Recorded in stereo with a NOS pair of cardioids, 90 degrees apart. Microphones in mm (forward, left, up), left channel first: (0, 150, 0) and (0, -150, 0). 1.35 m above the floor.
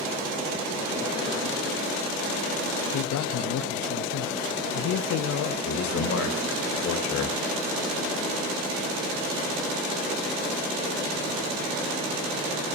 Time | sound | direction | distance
2.9 | a man speaking | 60° left | 0.7 m
5.7 | a man speaking | 60° left | 2 m